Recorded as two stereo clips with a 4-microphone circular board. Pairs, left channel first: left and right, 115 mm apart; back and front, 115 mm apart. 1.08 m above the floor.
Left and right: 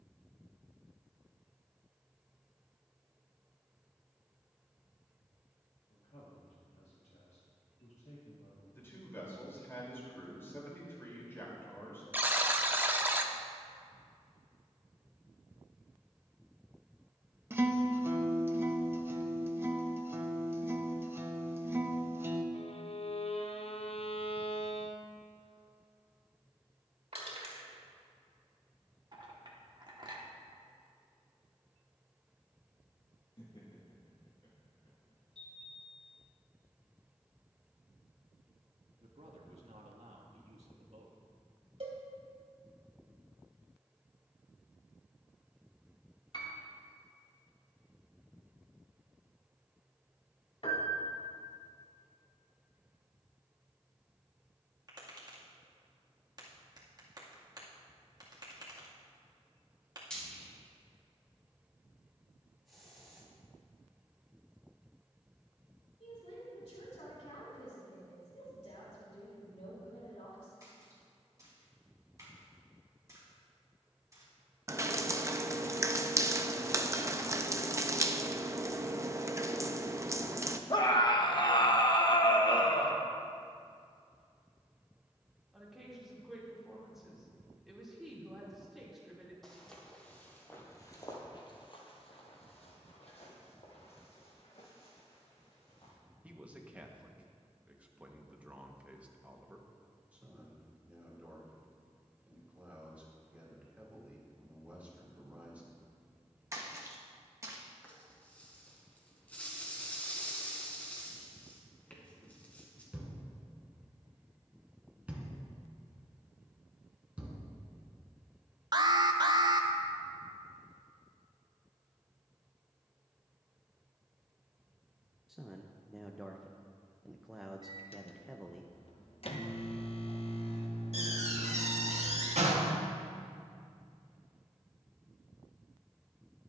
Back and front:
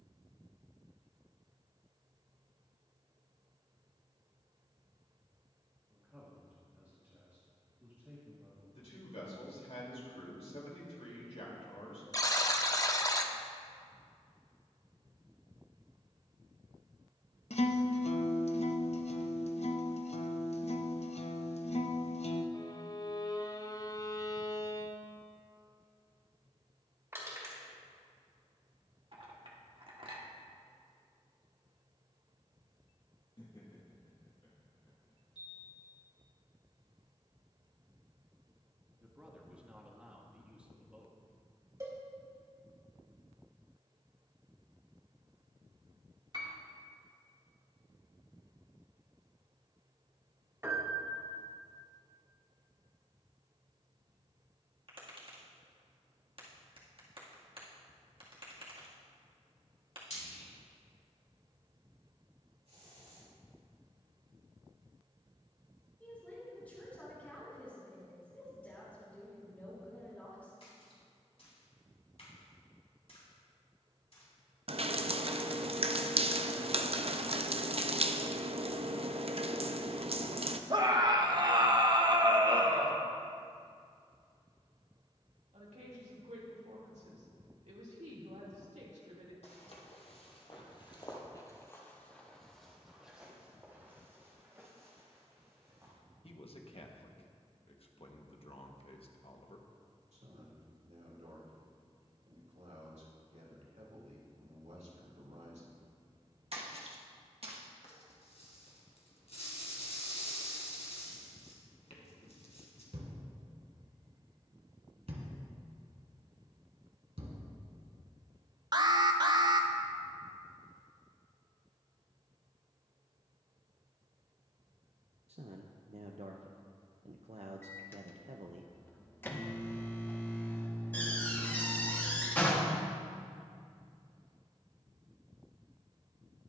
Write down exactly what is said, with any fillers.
The two vessels had as crew seventy-three jack tars, The brother was not allowed the use of the boat. He's leaving the church like a catechism is. His doubts will do him no good, honestly. On occasions of great performances, it was he who had the stakes driven in. He was a Catholic, explained the drawn-faced Oliver. Sun, now darkening, and clouds gathered heavily on the western horizon. Sun, now darkening, and clouds gathered heavily.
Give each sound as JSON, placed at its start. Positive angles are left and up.
{"t": 5.9, "sound": "a man speaking", "azimuth_deg": 75, "distance_m": 1.5}
{"t": 8.8, "sound": "a man speaking", "azimuth_deg": 160, "distance_m": 3.0}
{"t": 12.1, "sound": "a buzzer", "azimuth_deg": -150, "distance_m": 0.6}
{"t": 17.5, "sound": "a guitar", "azimuth_deg": -160, "distance_m": 0.6}
{"t": 22.5, "sound": "a violin", "azimuth_deg": 120, "distance_m": 0.6}
{"t": 27.1, "sound": "crushing", "azimuth_deg": -65, "distance_m": 3.0}
{"t": 29.1, "sound": "a clink", "azimuth_deg": -40, "distance_m": 1.4}
{"t": 33.4, "sound": "laughter", "azimuth_deg": 130, "distance_m": 1.5}
{"t": 35.4, "sound": "a chime", "azimuth_deg": -135, "distance_m": 3.5}
{"t": 39.0, "sound": "a man speaking", "azimuth_deg": -80, "distance_m": 1.7}
{"t": 41.8, "sound": "a cowbell", "azimuth_deg": -65, "distance_m": 2.5}
{"t": 46.3, "sound": "a piano", "azimuth_deg": 45, "distance_m": 2.0}
{"t": 50.6, "sound": "a piano", "azimuth_deg": 65, "distance_m": 3.0}
{"t": 54.9, "sound": "tapping", "azimuth_deg": -35, "distance_m": 2.0}
{"t": 60.1, "sound": "frying", "azimuth_deg": 175, "distance_m": 4.0}
{"t": 62.6, "sound": "a hiss", "azimuth_deg": 0, "distance_m": 4.0}
{"t": 66.0, "sound": "a woman speaking", "azimuth_deg": 105, "distance_m": 3.0}
{"t": 70.6, "sound": "a splash", "azimuth_deg": -150, "distance_m": 3.5}
{"t": 74.7, "sound": "dripping", "azimuth_deg": -25, "distance_m": 0.5}
{"t": 80.7, "sound": "a scream", "azimuth_deg": 45, "distance_m": 1.1}
{"t": 85.5, "sound": "a woman speaking", "azimuth_deg": 0, "distance_m": 2.5}
{"t": 89.4, "sound": "footsteps", "azimuth_deg": 180, "distance_m": 2.5}
{"t": 96.2, "sound": "a man speaking", "azimuth_deg": -165, "distance_m": 1.1}
{"t": 100.1, "sound": "a man speaking", "azimuth_deg": -15, "distance_m": 2.5}
{"t": 106.5, "sound": "a splash", "azimuth_deg": -25, "distance_m": 1.3}
{"t": 107.8, "sound": "a rattle", "azimuth_deg": 165, "distance_m": 2.0}
{"t": 112.9, "sound": "a thud", "azimuth_deg": -15, "distance_m": 1.8}
{"t": 118.7, "sound": "an alarm", "azimuth_deg": -45, "distance_m": 0.6}
{"t": 125.3, "sound": "a man speaking", "azimuth_deg": -5, "distance_m": 0.5}
{"t": 127.6, "sound": "a microwave", "azimuth_deg": 110, "distance_m": 0.9}
{"t": 130.9, "sound": "a door slam", "azimuth_deg": -105, "distance_m": 1.2}